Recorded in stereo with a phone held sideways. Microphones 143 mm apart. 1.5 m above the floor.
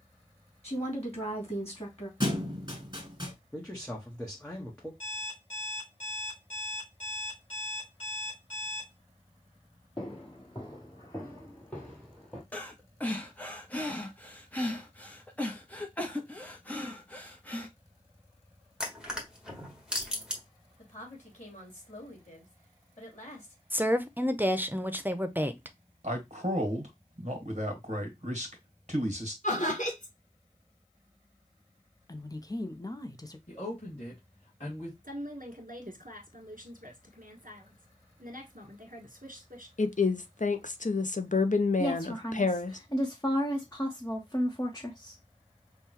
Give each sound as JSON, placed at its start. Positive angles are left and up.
{"t": 0.6, "sound": "a woman speaking", "side_deg": 45, "distance_m": 2.5}
{"t": 2.2, "sound": "a thud", "side_deg": -30, "distance_m": 1.6}
{"t": 3.5, "sound": "a man speaking", "side_deg": 10, "distance_m": 1.0}
{"t": 5.0, "sound": "an alarm clock", "side_deg": 60, "distance_m": 3.0}
{"t": 10.0, "sound": "footsteps", "side_deg": 40, "distance_m": 1.8}
{"t": 12.5, "sound": "breathing", "side_deg": 10, "distance_m": 0.9}
{"t": 18.8, "sound": "crushing", "side_deg": -5, "distance_m": 1.3}
{"t": 20.8, "sound": "a woman speaking", "side_deg": 55, "distance_m": 2.5}
{"t": 23.7, "sound": "a woman speaking", "side_deg": -15, "distance_m": 0.5}
{"t": 26.0, "sound": "a man speaking", "side_deg": -55, "distance_m": 1.6}
{"t": 29.4, "sound": "laughter", "side_deg": 60, "distance_m": 1.4}
{"t": 32.1, "sound": "a woman speaking", "side_deg": 25, "distance_m": 0.6}
{"t": 33.5, "sound": "a woman speaking", "side_deg": 50, "distance_m": 2.0}
{"t": 35.0, "sound": "a woman speaking", "side_deg": -70, "distance_m": 1.5}
{"t": 39.8, "sound": "a woman speaking", "side_deg": 60, "distance_m": 0.6}
{"t": 41.8, "sound": "a woman speaking", "side_deg": 20, "distance_m": 1.0}